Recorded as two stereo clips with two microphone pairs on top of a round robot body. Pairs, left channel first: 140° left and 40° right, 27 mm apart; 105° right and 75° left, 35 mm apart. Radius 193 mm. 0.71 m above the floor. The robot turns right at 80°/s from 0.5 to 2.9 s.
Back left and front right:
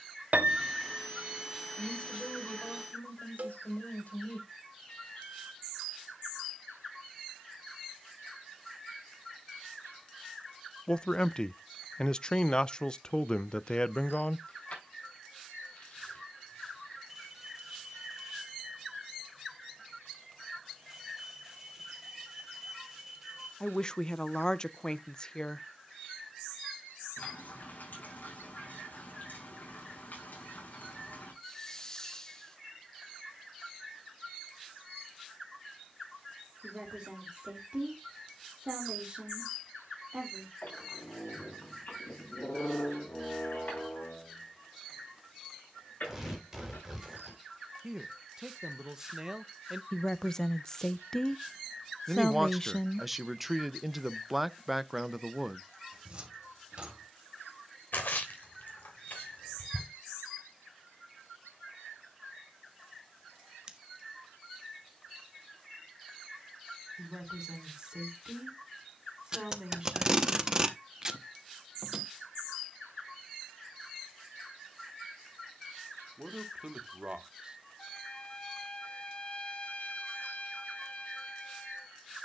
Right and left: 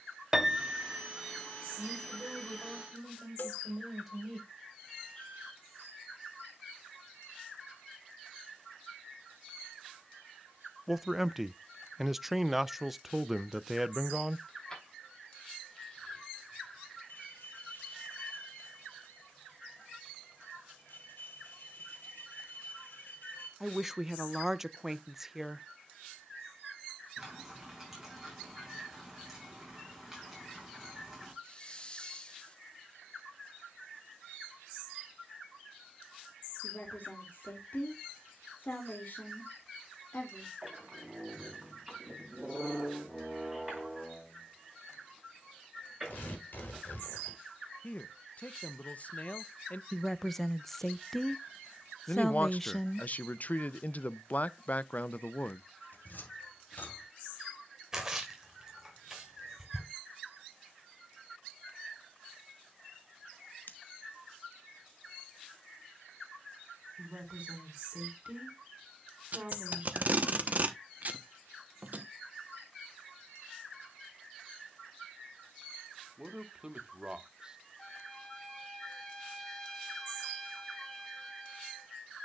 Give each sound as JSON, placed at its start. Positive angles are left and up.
{"t": 0.3, "sound": "a piano", "azimuth_deg": -5, "distance_m": 0.9}
{"t": 1.8, "sound": "a woman speaking", "azimuth_deg": 70, "distance_m": 4.5}
{"t": 3.4, "sound": "a cowbell", "azimuth_deg": -70, "distance_m": 0.8}
{"t": 4.9, "sound": "an alarm", "azimuth_deg": -175, "distance_m": 7.0}
{"t": 10.9, "sound": "a man speaking", "azimuth_deg": 165, "distance_m": 0.5}
{"t": 14.5, "sound": "keys jangling", "azimuth_deg": 180, "distance_m": 3.0}
{"t": 17.1, "sound": "a bell", "azimuth_deg": -120, "distance_m": 3.0}
{"t": 23.6, "sound": "a woman speaking", "azimuth_deg": 160, "distance_m": 0.5}
{"t": 27.2, "sound": "frying", "azimuth_deg": 155, "distance_m": 5.5}
{"t": 31.4, "sound": "a hiss", "azimuth_deg": -155, "distance_m": 1.0}
{"t": 36.6, "sound": "a woman speaking", "azimuth_deg": -90, "distance_m": 2.5}
{"t": 40.6, "sound": "a squeak", "azimuth_deg": 160, "distance_m": 6.0}
{"t": 46.1, "sound": "tearing paper", "azimuth_deg": -115, "distance_m": 3.5}
{"t": 47.8, "sound": "a man speaking", "azimuth_deg": -105, "distance_m": 0.7}
{"t": 49.9, "sound": "a woman speaking", "azimuth_deg": -170, "distance_m": 0.6}
{"t": 52.1, "sound": "a man speaking", "azimuth_deg": -125, "distance_m": 0.6}
{"t": 55.9, "sound": "a cupboard door", "azimuth_deg": -90, "distance_m": 2.5}
{"t": 57.9, "sound": "a splash", "azimuth_deg": 150, "distance_m": 0.9}
{"t": 63.7, "sound": "scissors", "azimuth_deg": -100, "distance_m": 1.3}
{"t": 67.0, "sound": "a woman speaking", "azimuth_deg": 20, "distance_m": 3.0}
{"t": 69.3, "sound": "tape being pulled", "azimuth_deg": 30, "distance_m": 1.0}
{"t": 76.2, "sound": "a man speaking", "azimuth_deg": 5, "distance_m": 1.4}
{"t": 77.8, "sound": "a trumpet", "azimuth_deg": 180, "distance_m": 1.8}